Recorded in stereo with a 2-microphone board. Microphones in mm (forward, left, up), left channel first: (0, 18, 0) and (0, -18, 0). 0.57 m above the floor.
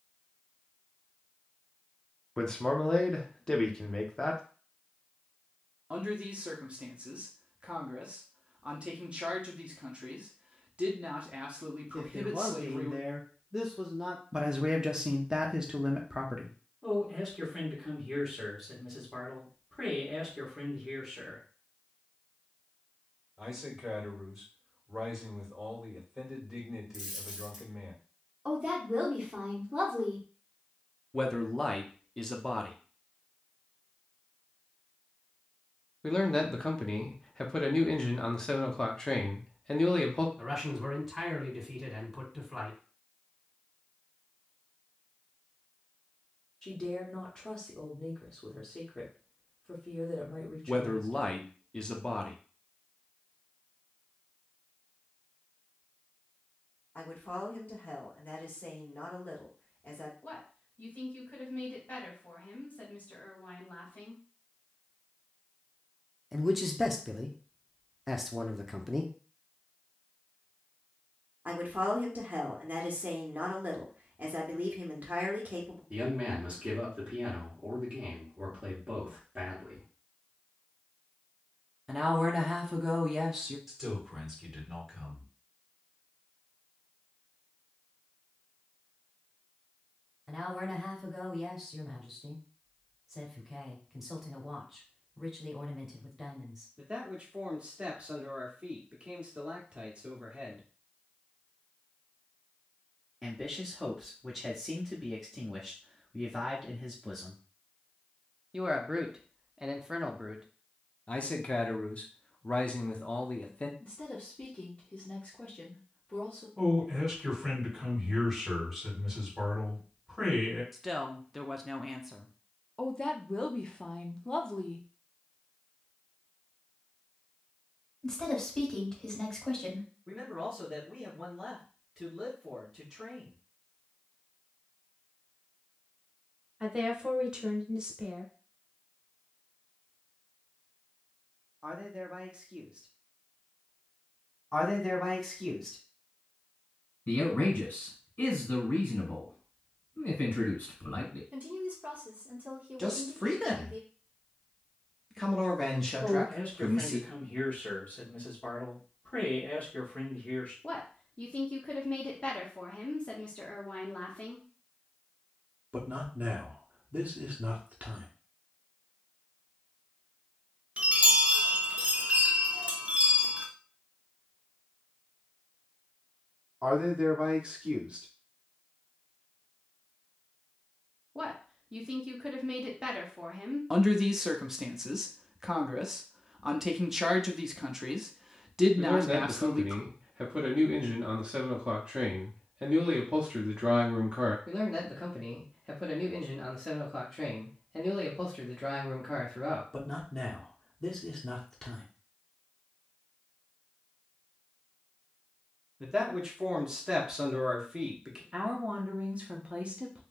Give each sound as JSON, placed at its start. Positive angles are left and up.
{"t": 2.4, "sound": "a man speaking", "side_deg": 20, "distance_m": 0.8}
{"t": 5.9, "sound": "a man speaking", "side_deg": -35, "distance_m": 1.0}
{"t": 11.9, "sound": "a man speaking", "side_deg": -5, "distance_m": 0.6}
{"t": 14.3, "sound": "a man speaking", "side_deg": -20, "distance_m": 0.6}
{"t": 16.8, "sound": "a man speaking", "side_deg": 5, "distance_m": 1.4}
{"t": 23.4, "sound": "a man speaking", "side_deg": -10, "distance_m": 1.9}
{"t": 26.9, "sound": "a dropped coin", "side_deg": -5, "distance_m": 1.3}
{"t": 28.4, "sound": "a woman speaking", "side_deg": -35, "distance_m": 1.6}
{"t": 31.1, "sound": "a man speaking", "side_deg": 15, "distance_m": 0.7}
{"t": 36.0, "sound": "a man speaking", "side_deg": 20, "distance_m": 0.7}
{"t": 40.4, "sound": "a man speaking", "side_deg": -5, "distance_m": 2.5}
{"t": 46.6, "sound": "a woman speaking", "side_deg": 25, "distance_m": 1.1}
{"t": 50.7, "sound": "a man speaking", "side_deg": 25, "distance_m": 0.6}
{"t": 57.0, "sound": "a woman speaking", "side_deg": 60, "distance_m": 1.6}
{"t": 60.2, "sound": "a woman speaking", "side_deg": 65, "distance_m": 1.8}
{"t": 66.3, "sound": "a man speaking", "side_deg": 0, "distance_m": 0.7}
{"t": 71.5, "sound": "a woman speaking", "side_deg": -55, "distance_m": 1.2}
{"t": 75.9, "sound": "a man speaking", "side_deg": -35, "distance_m": 1.4}
{"t": 81.9, "sound": "a woman speaking", "side_deg": -5, "distance_m": 0.9}
{"t": 83.7, "sound": "a man speaking", "side_deg": -5, "distance_m": 2.0}
{"t": 90.3, "sound": "a woman speaking", "side_deg": -5, "distance_m": 1.1}
{"t": 96.8, "sound": "a man speaking", "side_deg": -30, "distance_m": 0.9}
{"t": 103.2, "sound": "a man speaking", "side_deg": 10, "distance_m": 0.8}
{"t": 108.5, "sound": "a man speaking", "side_deg": -15, "distance_m": 0.6}
{"t": 111.1, "sound": "a man speaking", "side_deg": 40, "distance_m": 0.7}
{"t": 113.8, "sound": "a woman speaking", "side_deg": 45, "distance_m": 1.1}
{"t": 116.6, "sound": "a man speaking", "side_deg": -5, "distance_m": 2.5}
{"t": 120.7, "sound": "a woman speaking", "side_deg": -5, "distance_m": 0.6}
{"t": 122.8, "sound": "a woman speaking", "side_deg": 25, "distance_m": 0.6}
{"t": 128.0, "sound": "a woman speaking", "side_deg": 25, "distance_m": 2.0}
{"t": 130.1, "sound": "a man speaking", "side_deg": -10, "distance_m": 1.3}
{"t": 136.6, "sound": "a woman speaking", "side_deg": -20, "distance_m": 0.9}
{"t": 141.6, "sound": "a man speaking", "side_deg": -25, "distance_m": 0.8}
{"t": 144.5, "sound": "a man speaking", "side_deg": 15, "distance_m": 1.6}
{"t": 147.1, "sound": "a man speaking", "side_deg": 70, "distance_m": 2.5}
{"t": 151.3, "sound": "a woman speaking", "side_deg": -45, "distance_m": 1.6}
{"t": 152.8, "sound": "a man speaking", "side_deg": 10, "distance_m": 0.7}
{"t": 156.0, "sound": "a man speaking", "side_deg": 45, "distance_m": 1.6}
{"t": 160.6, "sound": "a woman speaking", "side_deg": 35, "distance_m": 0.8}
{"t": 165.7, "sound": "a man speaking", "side_deg": -45, "distance_m": 1.0}
{"t": 170.8, "sound": "a chime", "side_deg": -35, "distance_m": 0.7}
{"t": 176.6, "sound": "a man speaking", "side_deg": -30, "distance_m": 0.8}
{"t": 181.2, "sound": "a woman speaking", "side_deg": -20, "distance_m": 0.8}
{"t": 183.7, "sound": "a man speaking", "side_deg": -10, "distance_m": 0.6}
{"t": 188.8, "sound": "a man speaking", "side_deg": -25, "distance_m": 0.8}
{"t": 194.5, "sound": "a man speaking", "side_deg": 15, "distance_m": 0.8}
{"t": 199.7, "sound": "a man speaking", "side_deg": 15, "distance_m": 1.1}
{"t": 205.8, "sound": "a man speaking", "side_deg": -15, "distance_m": 1.0}
{"t": 208.3, "sound": "a woman speaking", "side_deg": -35, "distance_m": 0.9}